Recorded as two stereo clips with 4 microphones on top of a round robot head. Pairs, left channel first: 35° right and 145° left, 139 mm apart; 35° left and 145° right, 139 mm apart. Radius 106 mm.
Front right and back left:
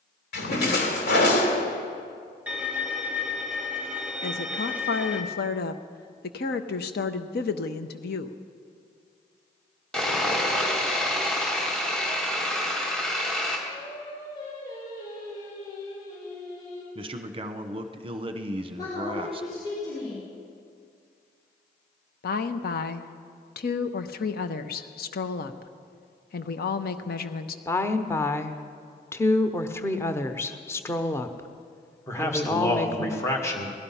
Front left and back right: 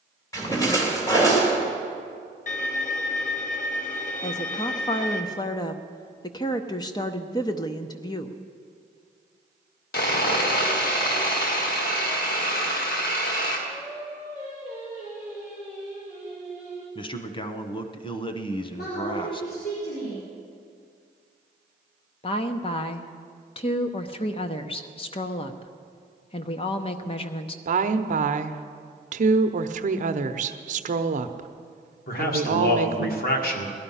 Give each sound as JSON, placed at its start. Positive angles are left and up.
{"t": 0.3, "sound": "a splash", "azimuth_deg": -35, "distance_m": 2.5}
{"t": 2.5, "sound": "a violin", "azimuth_deg": 65, "distance_m": 1.4}
{"t": 4.2, "sound": "a woman speaking", "azimuth_deg": -30, "distance_m": 0.7}
{"t": 9.9, "sound": "sawing", "azimuth_deg": 50, "distance_m": 2.5}
{"t": 13.7, "sound": "singing", "azimuth_deg": -5, "distance_m": 8.0}
{"t": 16.9, "sound": "a man speaking", "azimuth_deg": 90, "distance_m": 0.9}
{"t": 18.8, "sound": "a woman speaking", "azimuth_deg": 30, "distance_m": 4.5}
{"t": 22.2, "sound": "a woman speaking", "azimuth_deg": -15, "distance_m": 0.7}
{"t": 27.6, "sound": "a woman speaking", "azimuth_deg": -110, "distance_m": 0.7}
{"t": 32.1, "sound": "a man speaking", "azimuth_deg": 35, "distance_m": 2.0}